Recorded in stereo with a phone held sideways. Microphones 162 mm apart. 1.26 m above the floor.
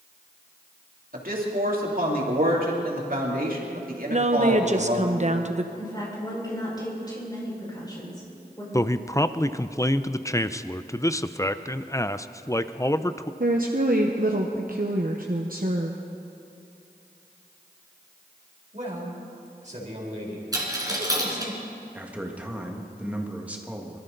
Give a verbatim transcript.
A discourse upon the origin and the foundation of the No, they had inequality just come among down to the. In fact, one cannot take too many precautions. What So he promptly complained to the chancellor to this effect and asked, like Oliver Twist. There is really little peculiar to observe. Well, said the young lady, after a time, the number of his followers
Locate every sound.
1.1 s a man speaking: 60° right (ahead or behind), 3 m
4.1 s a woman speaking: 45° right (ahead or behind), 1.1 m
5.8 s a woman speaking: 25° left (ahead or behind), 5 m
8.7 s a man speaking: 20° left (ahead or behind), 0.5 m
13.4 s a woman speaking: 60° right (ahead or behind), 1.0 m
18.7 s a man speaking: 50° right (ahead or behind), 4 m
20.5 s a dropped coin: 25° right (ahead or behind), 3 m
21.9 s a man speaking: 10° right (ahead or behind), 1.6 m